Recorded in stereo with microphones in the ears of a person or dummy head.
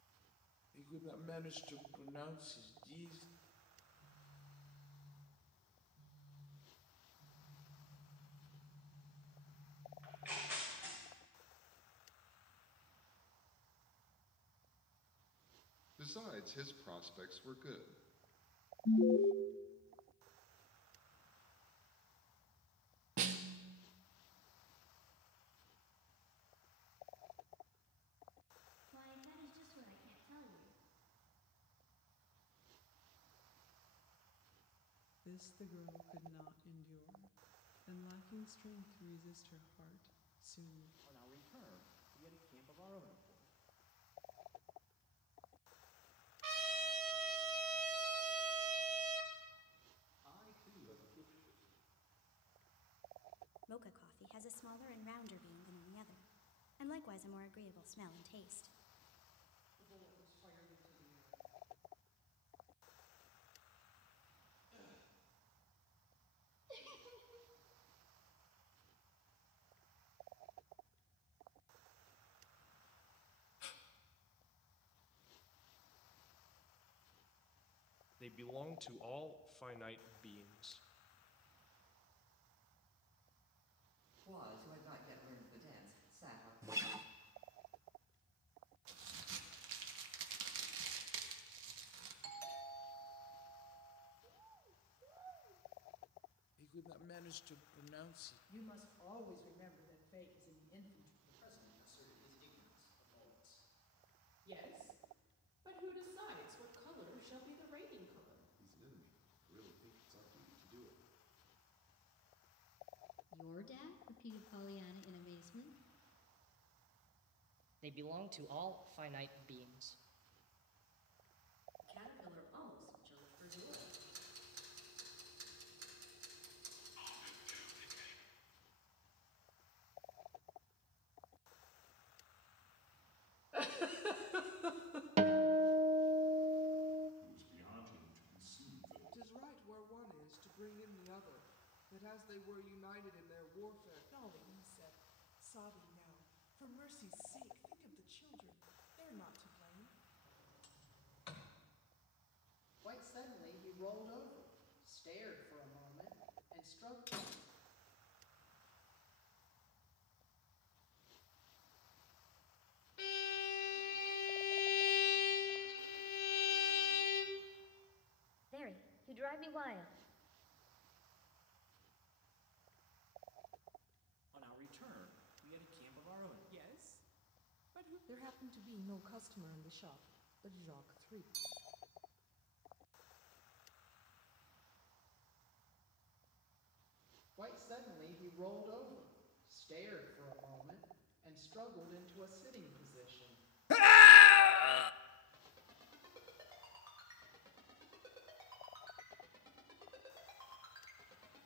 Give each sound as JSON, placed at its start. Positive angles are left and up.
{"t": 0.7, "sound": "a man speaking", "side_deg": 10, "distance_m": 1.0}
{"t": 3.8, "sound": "a phone buzzing", "side_deg": -35, "distance_m": 7.5}
{"t": 10.0, "sound": "tearing paper", "side_deg": -5, "distance_m": 5.5}
{"t": 16.0, "sound": "a man speaking", "side_deg": -5, "distance_m": 1.0}
{"t": 18.9, "sound": "an alarm", "side_deg": 65, "distance_m": 0.8}
{"t": 23.2, "sound": "a snare drum", "side_deg": -35, "distance_m": 0.6}
{"t": 28.9, "sound": "a woman speaking", "side_deg": -70, "distance_m": 2.0}
{"t": 35.2, "sound": "a woman speaking", "side_deg": 45, "distance_m": 0.7}
{"t": 41.0, "sound": "a man speaking", "side_deg": 5, "distance_m": 1.0}
{"t": 46.4, "sound": "a trumpet", "side_deg": -65, "distance_m": 2.0}
{"t": 50.2, "sound": "a man speaking", "side_deg": -5, "distance_m": 2.0}
{"t": 53.7, "sound": "a woman speaking", "side_deg": 60, "distance_m": 0.6}
{"t": 59.8, "sound": "a woman speaking", "side_deg": -15, "distance_m": 2.5}
{"t": 64.7, "sound": "a gasp", "side_deg": 5, "distance_m": 6.0}
{"t": 66.7, "sound": "a giggle", "side_deg": -25, "distance_m": 2.0}
{"t": 73.6, "sound": "breathing", "side_deg": 60, "distance_m": 0.8}
{"t": 78.2, "sound": "a man speaking", "side_deg": 0, "distance_m": 0.5}
{"t": 84.2, "sound": "a woman speaking", "side_deg": -20, "distance_m": 6.0}
{"t": 86.6, "sound": "a guitar", "side_deg": -10, "distance_m": 0.5}
{"t": 88.9, "sound": "a crack", "side_deg": -70, "distance_m": 1.3}
{"t": 92.2, "sound": "a doorbell", "side_deg": -80, "distance_m": 3.0}
{"t": 94.2, "sound": "a bird", "side_deg": -20, "distance_m": 0.8}
{"t": 96.6, "sound": "a man speaking", "side_deg": 50, "distance_m": 0.5}
{"t": 98.5, "sound": "a woman speaking", "side_deg": 20, "distance_m": 1.8}
{"t": 101.2, "sound": "a man speaking", "side_deg": 45, "distance_m": 5.0}
{"t": 104.5, "sound": "a woman speaking", "side_deg": -20, "distance_m": 4.0}
{"t": 108.6, "sound": "a man speaking", "side_deg": -20, "distance_m": 3.0}
{"t": 113.3, "sound": "a woman speaking", "side_deg": 45, "distance_m": 0.7}
{"t": 117.8, "sound": "a man speaking", "side_deg": -45, "distance_m": 0.6}
{"t": 121.8, "sound": "a woman speaking", "side_deg": -65, "distance_m": 5.0}
{"t": 123.4, "sound": "ticking", "side_deg": -65, "distance_m": 4.5}
{"t": 127.0, "sound": "whispering", "side_deg": 65, "distance_m": 3.5}
{"t": 133.5, "sound": "a giggle", "side_deg": -5, "distance_m": 0.9}
{"t": 135.2, "sound": "a guitar", "side_deg": -35, "distance_m": 0.6}
{"t": 137.2, "sound": "a man speaking", "side_deg": -65, "distance_m": 7.0}
{"t": 139.1, "sound": "a woman speaking", "side_deg": 30, "distance_m": 1.0}
{"t": 144.1, "sound": "a woman speaking", "side_deg": 40, "distance_m": 1.3}
{"t": 150.2, "sound": "a sliding door", "side_deg": 25, "distance_m": 1.3}
{"t": 152.8, "sound": "a woman speaking", "side_deg": 30, "distance_m": 2.5}
{"t": 157.1, "sound": "a gunshot", "side_deg": 10, "distance_m": 0.9}
{"t": 163.0, "sound": "a violin", "side_deg": 50, "distance_m": 1.3}
{"t": 168.5, "sound": "a woman speaking", "side_deg": 0, "distance_m": 0.8}
{"t": 174.3, "sound": "a man speaking", "side_deg": -65, "distance_m": 1.3}
{"t": 176.5, "sound": "a woman speaking", "side_deg": -55, "distance_m": 0.6}
{"t": 178.1, "sound": "a woman speaking", "side_deg": -15, "distance_m": 0.7}
{"t": 181.3, "sound": "a bell", "side_deg": -80, "distance_m": 3.0}
{"t": 187.4, "sound": "a woman speaking", "side_deg": -30, "distance_m": 3.0}
{"t": 193.7, "sound": "a scream", "side_deg": 70, "distance_m": 0.5}
{"t": 195.3, "sound": "a ringtone", "side_deg": -20, "distance_m": 3.0}